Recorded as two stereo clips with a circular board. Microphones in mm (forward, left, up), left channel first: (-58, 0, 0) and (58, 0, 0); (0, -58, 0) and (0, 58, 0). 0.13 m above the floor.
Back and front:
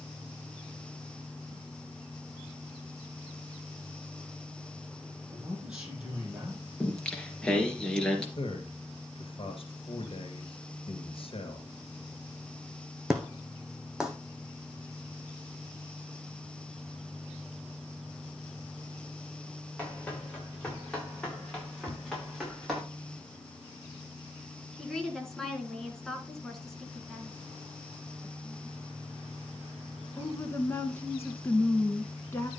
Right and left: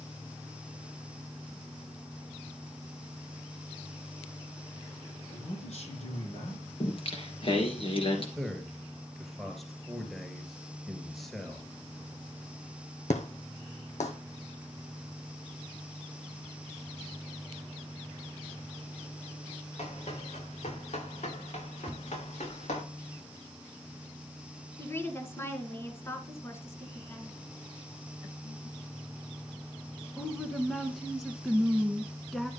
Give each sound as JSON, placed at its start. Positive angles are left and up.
{"t": 5.3, "sound": "a man speaking", "azimuth_deg": -80, "distance_m": 5.0}
{"t": 6.8, "sound": "singing", "azimuth_deg": -100, "distance_m": 2.5}
{"t": 8.4, "sound": "a man speaking", "azimuth_deg": 180, "distance_m": 1.7}
{"t": 13.1, "sound": "an explosion", "azimuth_deg": -85, "distance_m": 1.4}
{"t": 19.8, "sound": "running footsteps", "azimuth_deg": -105, "distance_m": 8.0}
{"t": 21.9, "sound": "a cupboard door", "azimuth_deg": 5, "distance_m": 1.6}
{"t": 24.8, "sound": "a woman speaking", "azimuth_deg": -100, "distance_m": 1.7}
{"t": 30.2, "sound": "a woman speaking", "azimuth_deg": -170, "distance_m": 1.1}